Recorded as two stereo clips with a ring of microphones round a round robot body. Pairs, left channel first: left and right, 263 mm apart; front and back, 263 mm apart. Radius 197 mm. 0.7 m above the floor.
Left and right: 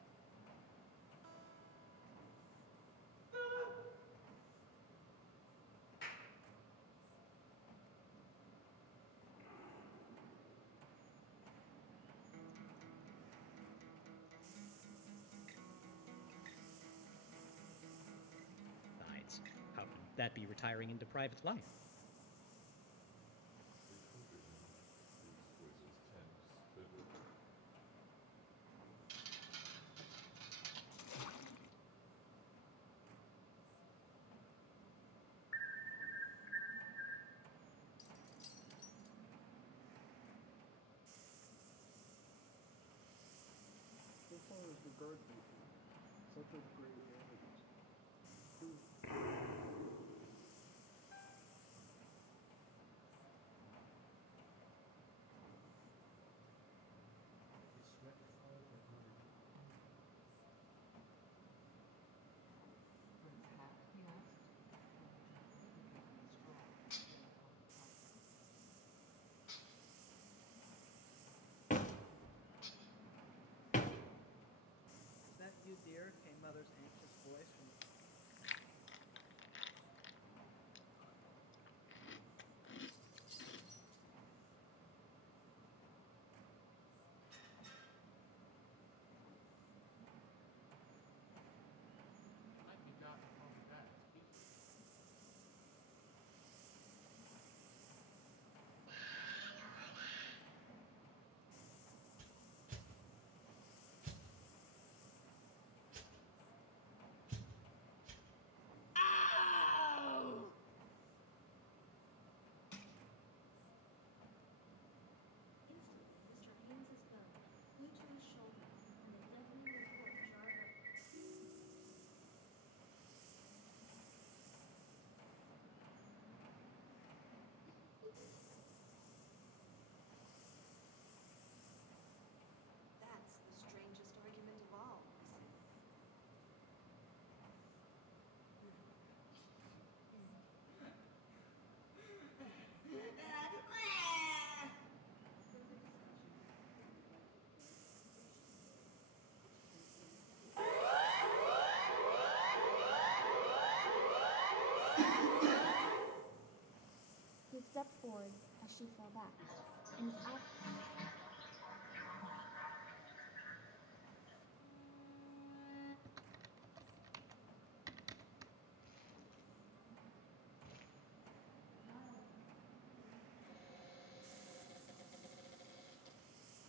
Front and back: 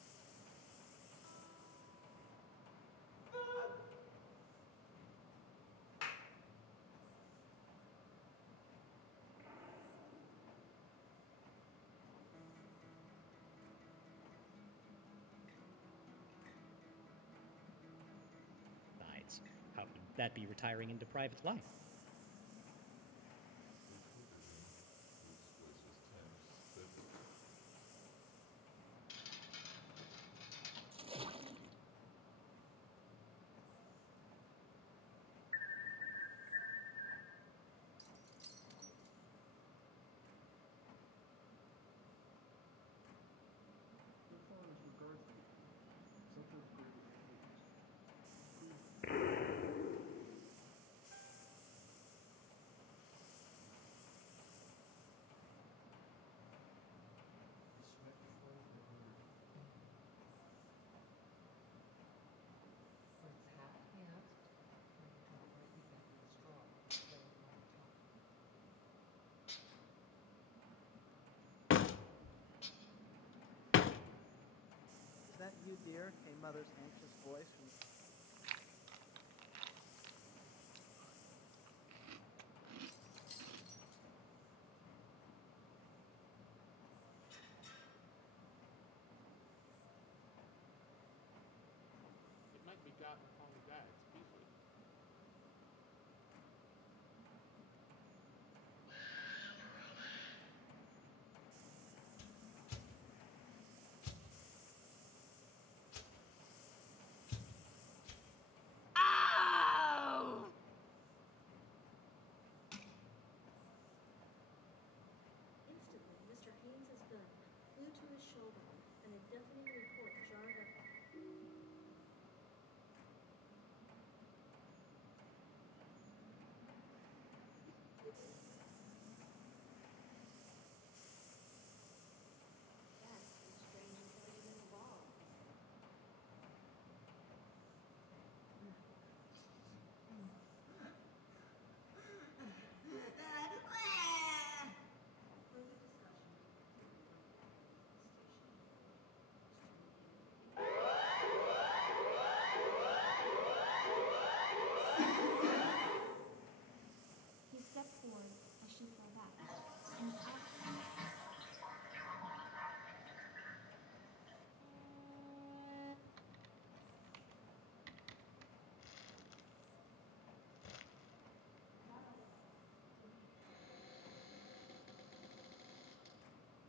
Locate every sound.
1.2 s a guitar: 45° right, 2.5 m
3.3 s a shout: 25° right, 6.5 m
6.0 s a clap: 30° left, 2 m
9.4 s an explosion: 100° left, 4.5 m
12.3 s a guitar: 90° right, 0.8 m
19.0 s a man speaking: 130° left, 0.6 m
23.9 s a man speaking: straight ahead, 3.5 m
27.0 s knocking: 15° left, 9 m
29.1 s dripping: 50° right, 1.2 m
30.9 s a splash: 105° left, 0.7 m
35.5 s an alarm: 115° left, 4 m
38.0 s keys jangling: 130° left, 4 m
44.3 s a man speaking: 150° left, 1.6 m
49.0 s an explosion: 60° left, 0.9 m
51.1 s a piano: 135° left, 2.5 m
57.8 s a man speaking: 10° right, 4 m
59.5 s a snare drum: 45° right, 4 m
63.2 s a woman speaking: 95° left, 4 m
66.9 s dishes clattering: 70° left, 3 m
71.7 s a door slam: 35° left, 0.7 m
75.3 s a man speaking: 70° left, 0.8 m
77.8 s chewing: 145° left, 0.5 m
82.9 s keys jangling: 40° left, 5.5 m
87.2 s a squeak: straight ahead, 9.5 m
92.5 s a man speaking: 65° left, 2 m
98.9 s a shout: 60° right, 4 m
102.2 s a whoosh: 25° right, 2 m
109.0 s a scream: 85° left, 0.9 m
112.7 s crushing: 85° left, 5 m
115.7 s a woman speaking: 50° left, 3.5 m
119.7 s an alarm: 165° right, 1.7 m
121.1 s a ringtone: 70° right, 6.5 m
127.7 s a giggle: 40° right, 7 m
133.0 s a woman speaking: 75° right, 2.5 m
138.6 s crying: 80° left, 3.5 m
145.5 s a woman speaking: 30° left, 9.5 m
150.6 s a siren: 70° right, 6 m; by 155.9 s 50° right, 9.5 m
154.9 s a cough: 65° right, 7 m
157.5 s a woman speaking: 170° left, 1.5 m
159.4 s a toilet flushing: 95° left, 3.5 m
164.6 s a violin: 110° left, 1.2 m
166.1 s typing on a keyboard: 170° right, 0.6 m
168.8 s crumpling: 30° left, 0.7 m
171.7 s a woman speaking: 5° left, 5 m
173.4 s a cupboard door: 55° left, 8.5 m